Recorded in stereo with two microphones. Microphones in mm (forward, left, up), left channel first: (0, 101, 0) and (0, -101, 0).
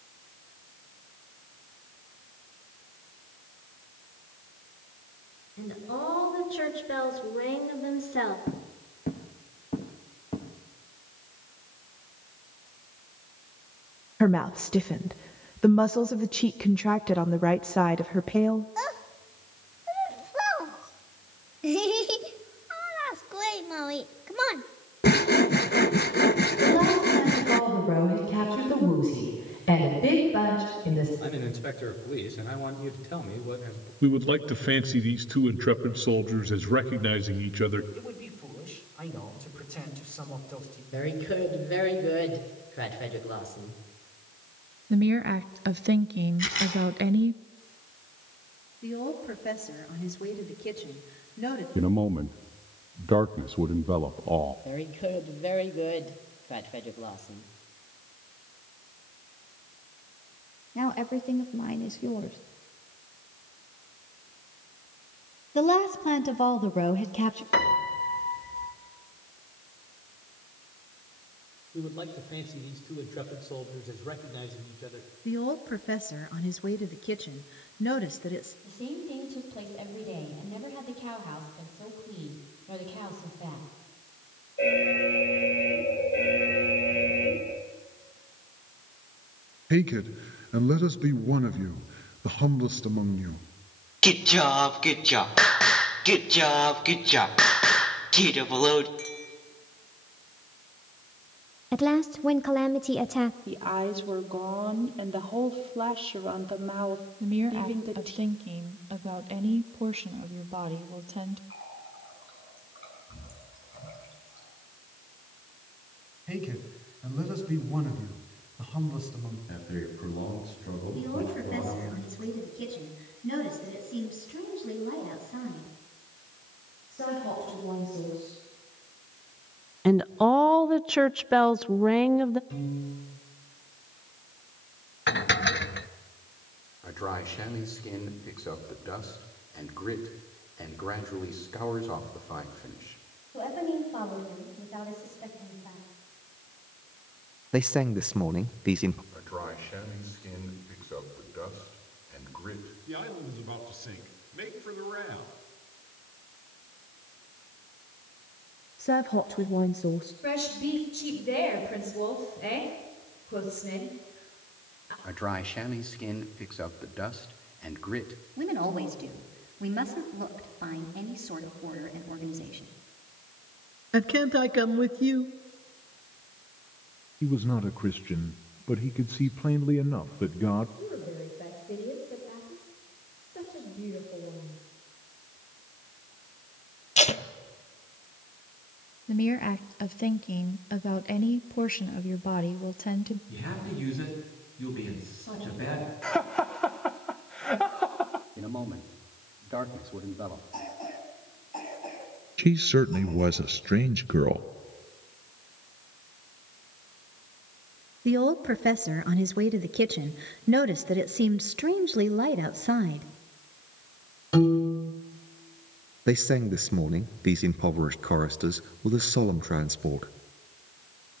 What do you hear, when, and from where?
5.6 s a woman speaking: 80° left, 5 m
8.5 s footsteps: 55° left (ahead or behind), 2.5 m; by 10.5 s 25° left (ahead or behind), 3.5 m
14.2 s a woman speaking: 5° left (ahead or behind), 0.7 m
18.8 s a child speaking: 5° right (ahead or behind), 1.1 m
25.0 s sawing: 55° left (ahead or behind), 0.8 m
26.6 s a woman speaking: 70° left (ahead or behind), 6 m
31.2 s a man speaking: 50° left (ahead or behind), 3.5 m
34.0 s a man speaking: 70° right (ahead or behind), 1.2 m
37.9 s a man speaking: 5° left (ahead or behind), 5.5 m
40.9 s a woman speaking: 80° left, 4.5 m
44.9 s a woman speaking: 55° right (ahead or behind), 0.7 m
46.4 s a camera shutter: 75° left (ahead or behind), 6.5 m
48.8 s a woman speaking: 50° left (ahead or behind), 3.5 m
51.8 s a man speaking: 25° right (ahead or behind), 0.6 m
54.6 s a woman speaking: 35° left (ahead or behind), 1.7 m
60.8 s a woman speaking: 40° left (ahead or behind), 1.4 m
65.5 s a woman speaking: 35° left (ahead or behind), 1.1 m
67.5 s a piano: 60° left (ahead or behind), 3.5 m
71.7 s a man speaking: 20° left (ahead or behind), 3.5 m
75.2 s a woman speaking: 70° left (ahead or behind), 1.1 m
78.6 s a woman speaking: 30° left (ahead or behind), 6 m
84.6 s an alarm: 65° left (ahead or behind), 6 m
89.7 s a man speaking: 65° right (ahead or behind), 1.0 m
94.0 s singing: 5° left (ahead or behind), 1.2 m
99.0 s a clink: 60° left (ahead or behind), 3.5 m
101.7 s a woman speaking: centre (ahead or behind), 0.7 m
103.5 s a woman speaking: 25° right (ahead or behind), 2 m
107.2 s a woman speaking: 30° right (ahead or behind), 1.4 m
111.5 s a running tap: 70° left (ahead or behind), 8 m
116.3 s a man speaking: 5° right (ahead or behind), 5 m
119.5 s a man speaking: 60° left (ahead or behind), 7.5 m
120.9 s a woman speaking: 70° left (ahead or behind), 8 m
126.9 s a woman speaking: 65° left (ahead or behind), 7.5 m
129.8 s a woman speaking: 5° right (ahead or behind), 0.5 m
132.5 s a piano: 75° left (ahead or behind), 6 m
135.1 s dishes clattering: 60° left (ahead or behind), 0.8 m
136.8 s a man speaking: 15° left (ahead or behind), 4 m
143.3 s a woman speaking: 30° left (ahead or behind), 9 m
147.5 s a man speaking: 5° right (ahead or behind), 0.5 m
149.1 s a man speaking: 10° left (ahead or behind), 5.5 m
152.9 s a man speaking: 85° right, 3 m
158.8 s a woman speaking: 55° left (ahead or behind), 0.8 m
160.2 s a woman speaking: 55° left (ahead or behind), 5.5 m
165.0 s a man speaking: 5° left (ahead or behind), 1.9 m
168.4 s a woman speaking: 50° right (ahead or behind), 3.5 m
173.9 s a man speaking: 75° right (ahead or behind), 1.3 m
177.2 s a man speaking: 10° left (ahead or behind), 0.7 m
180.8 s a woman speaking: 50° left (ahead or behind), 5 m
187.0 s tape being pulled: 35° left (ahead or behind), 0.8 m
189.1 s a woman speaking: 45° left (ahead or behind), 0.9 m
193.3 s a man speaking: 85° left, 9.5 m
196.0 s laughter: 5° left (ahead or behind), 1.0 m
198.4 s a man speaking: 20° right (ahead or behind), 2.5 m
200.5 s a cough: 40° left (ahead or behind), 7 m
202.4 s a man speaking: 55° right (ahead or behind), 0.6 m
208.1 s a woman speaking: 60° right (ahead or behind), 0.9 m
214.3 s a piano: 20° left (ahead or behind), 4.5 m
216.1 s a man speaking: 65° right (ahead or behind), 0.7 m